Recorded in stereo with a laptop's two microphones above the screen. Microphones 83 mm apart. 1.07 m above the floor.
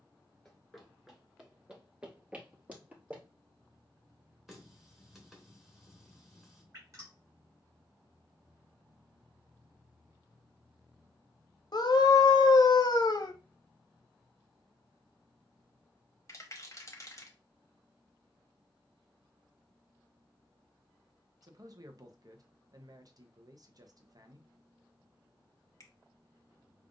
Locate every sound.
0.5 s running footsteps: 5° left (ahead or behind), 1.1 m; by 3.2 s 20° right (ahead or behind), 1.8 m
4.5 s a running tap: centre (ahead or behind), 0.9 m
6.7 s dripping: 35° right (ahead or behind), 1.9 m
11.7 s a scream: 55° left (ahead or behind), 0.7 m
16.3 s a rattle: 40° left (ahead or behind), 0.9 m
21.4 s a man speaking: 45° right (ahead or behind), 0.7 m
25.8 s a finger snap: 40° left (ahead or behind), 0.9 m